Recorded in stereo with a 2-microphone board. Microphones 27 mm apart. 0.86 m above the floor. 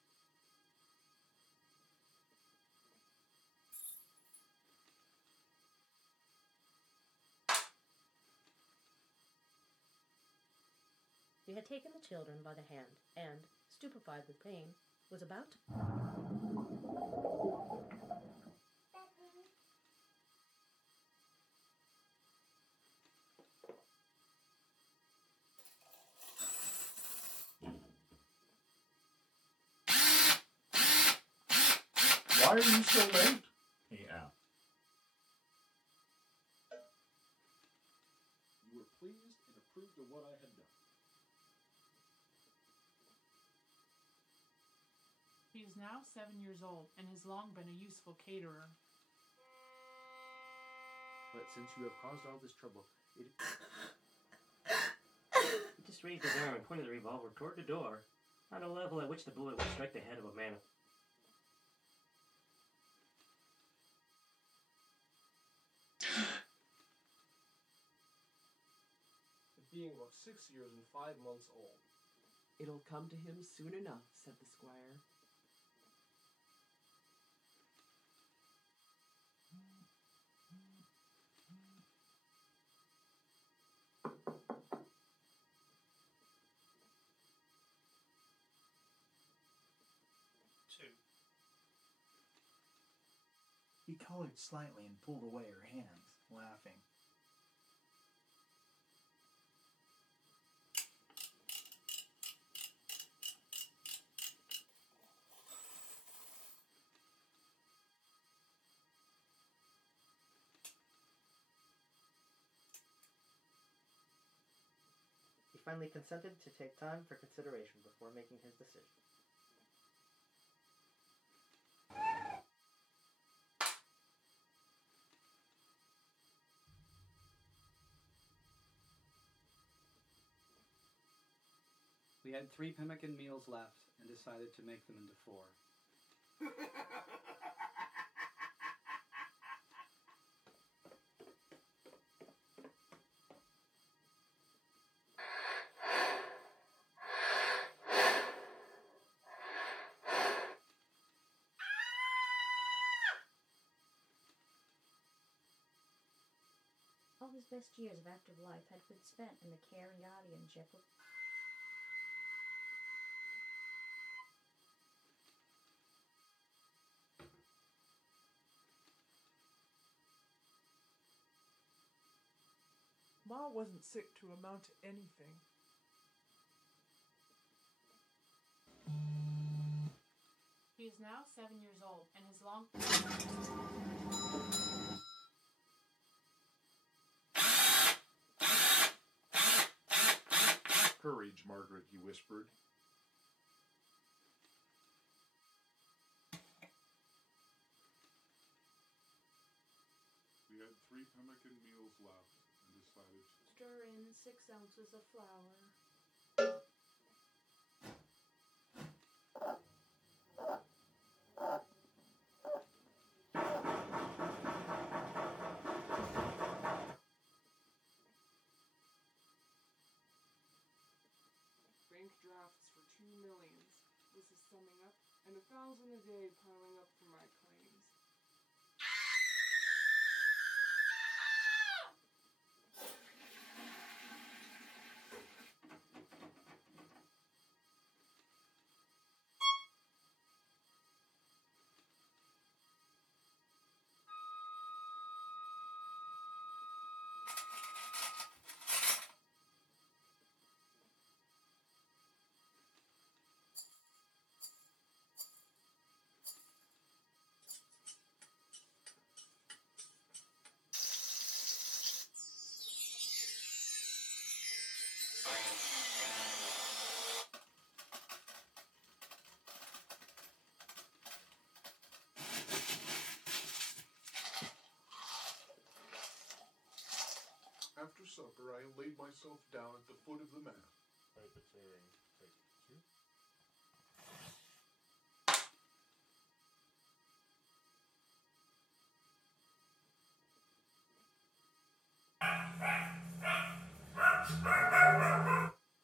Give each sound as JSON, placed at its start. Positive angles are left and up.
{"t": 3.7, "sound": "keys jangling", "side_deg": 15, "distance_m": 1.1}
{"t": 7.5, "sound": "a clap", "side_deg": -15, "distance_m": 1.3}
{"t": 11.5, "sound": "a woman speaking", "side_deg": 0, "distance_m": 0.6}
{"t": 15.7, "sound": "a splash", "side_deg": -45, "distance_m": 1.1}
{"t": 18.9, "sound": "a child speaking", "side_deg": -45, "distance_m": 0.9}
{"t": 23.4, "sound": "footsteps", "side_deg": -5, "distance_m": 0.8}
{"t": 25.6, "sound": "a dropped coin", "side_deg": -5, "distance_m": 1.3}
{"t": 27.6, "sound": "a thud", "side_deg": -10, "distance_m": 1.5}
{"t": 29.9, "sound": "a drill", "side_deg": -30, "distance_m": 0.7}
{"t": 32.4, "sound": "a man speaking", "side_deg": -20, "distance_m": 1.4}
{"t": 36.7, "sound": "a cowbell", "side_deg": -40, "distance_m": 0.5}
{"t": 38.6, "sound": "a man speaking", "side_deg": 35, "distance_m": 1.0}
{"t": 45.5, "sound": "a woman speaking", "side_deg": 40, "distance_m": 0.7}
{"t": 49.4, "sound": "a violin", "side_deg": -15, "distance_m": 1.2}
{"t": 51.3, "sound": "a man speaking", "side_deg": -35, "distance_m": 0.6}
{"t": 53.4, "sound": "crying", "side_deg": -15, "distance_m": 0.7}
{"t": 55.8, "sound": "a man speaking", "side_deg": 20, "distance_m": 1.1}
{"t": 59.6, "sound": "a door slam", "side_deg": 50, "distance_m": 1.1}
{"t": 66.0, "sound": "a gasp", "side_deg": -20, "distance_m": 0.8}
{"t": 69.6, "sound": "a man speaking", "side_deg": 60, "distance_m": 0.9}
{"t": 72.6, "sound": "a woman speaking", "side_deg": -20, "distance_m": 0.6}
{"t": 79.5, "sound": "a phone buzzing", "side_deg": 70, "distance_m": 0.8}
{"t": 84.0, "sound": "knocking", "side_deg": -50, "distance_m": 0.5}
{"t": 90.7, "sound": "a man speaking", "side_deg": -55, "distance_m": 1.2}
{"t": 93.9, "sound": "a man speaking", "side_deg": -20, "distance_m": 0.9}
{"t": 100.7, "sound": "a camera shutter", "side_deg": 55, "distance_m": 0.7}
{"t": 104.7, "sound": "a dropped coin", "side_deg": -30, "distance_m": 1.1}
{"t": 110.6, "sound": "a crack", "side_deg": 50, "distance_m": 1.1}
{"t": 115.5, "sound": "a man speaking", "side_deg": -60, "distance_m": 0.6}
{"t": 121.9, "sound": "a bird", "side_deg": 10, "distance_m": 0.7}
{"t": 123.6, "sound": "a clap", "side_deg": -50, "distance_m": 0.9}
{"t": 126.7, "sound": "an explosion", "side_deg": -5, "distance_m": 0.6}
{"t": 132.2, "sound": "a man speaking", "side_deg": 40, "distance_m": 0.7}
{"t": 136.4, "sound": "laughter", "side_deg": 55, "distance_m": 1.2}
{"t": 140.5, "sound": "footsteps", "side_deg": 40, "distance_m": 1.2}
{"t": 145.2, "sound": "breathing", "side_deg": 35, "distance_m": 0.7}
{"t": 151.6, "sound": "a scream", "side_deg": -30, "distance_m": 0.7}
{"t": 157.2, "sound": "a woman speaking", "side_deg": -15, "distance_m": 0.7}
{"t": 161.0, "sound": "a flute", "side_deg": -30, "distance_m": 0.9}
{"t": 167.2, "sound": "a drawer", "side_deg": 45, "distance_m": 0.6}
{"t": 173.2, "sound": "a woman speaking", "side_deg": 15, "distance_m": 0.6}
{"t": 178.7, "sound": "a phone buzzing", "side_deg": 50, "distance_m": 0.6}
{"t": 180.8, "sound": "a woman speaking", "side_deg": -70, "distance_m": 1.1}
{"t": 182.7, "sound": "a splash", "side_deg": 40, "distance_m": 1.2}
{"t": 184.1, "sound": "a doorbell", "side_deg": -25, "distance_m": 1.7}
{"t": 187.3, "sound": "a drill", "side_deg": -50, "distance_m": 0.8}
{"t": 191.0, "sound": "a man speaking", "side_deg": -10, "distance_m": 0.9}
{"t": 196.3, "sound": "crushing", "side_deg": 45, "distance_m": 1.3}
{"t": 200.5, "sound": "a man speaking", "side_deg": 25, "distance_m": 1.1}
{"t": 203.5, "sound": "a woman speaking", "side_deg": -70, "distance_m": 0.9}
{"t": 206.4, "sound": "a cowbell", "side_deg": -15, "distance_m": 0.6}
{"t": 207.8, "sound": "a whoosh", "side_deg": -30, "distance_m": 1.4}
{"t": 209.3, "sound": "a squeak", "side_deg": 45, "distance_m": 0.5}
{"t": 213.3, "sound": "knocking", "side_deg": -60, "distance_m": 0.8}
{"t": 215.9, "sound": "a thud", "side_deg": 45, "distance_m": 1.1}
{"t": 221.9, "sound": "a woman speaking", "side_deg": -40, "distance_m": 1.1}
{"t": 228.8, "sound": "a scream", "side_deg": -5, "distance_m": 1.2}
{"t": 232.7, "sound": "a toilet flushing", "side_deg": 40, "distance_m": 1.2}
{"t": 235.6, "sound": "a rattle", "side_deg": -15, "distance_m": 1.0}
{"t": 239.4, "sound": "a violin", "side_deg": -15, "distance_m": 0.7}
{"t": 244.1, "sound": "a flute", "side_deg": 55, "distance_m": 0.8}
{"t": 247.3, "sound": "cutlery clinking", "side_deg": 65, "distance_m": 1.0}
{"t": 253.6, "sound": "a rattle", "side_deg": 85, "distance_m": 0.8}
{"t": 257.4, "sound": "scissors", "side_deg": 25, "distance_m": 1.1}
{"t": 260.7, "sound": "frying", "side_deg": -55, "distance_m": 1.1}
{"t": 262.1, "sound": "a chime", "side_deg": 45, "distance_m": 0.5}
{"t": 265.2, "sound": "sawing", "side_deg": -10, "distance_m": 1.1}
{"t": 267.3, "sound": "a dropped coin", "side_deg": 50, "distance_m": 1.5}
{"t": 272.2, "sound": "crumpling", "side_deg": 25, "distance_m": 0.5}
{"t": 274.1, "sound": "chewing", "side_deg": -25, "distance_m": 0.9}
{"t": 277.8, "sound": "a man speaking", "side_deg": -15, "distance_m": 1.2}
{"t": 281.1, "sound": "tearing paper", "side_deg": 40, "distance_m": 1.0}
{"t": 285.3, "sound": "a clap", "side_deg": -20, "distance_m": 0.5}
{"t": 292.2, "sound": "a dog barking", "side_deg": -25, "distance_m": 1.4}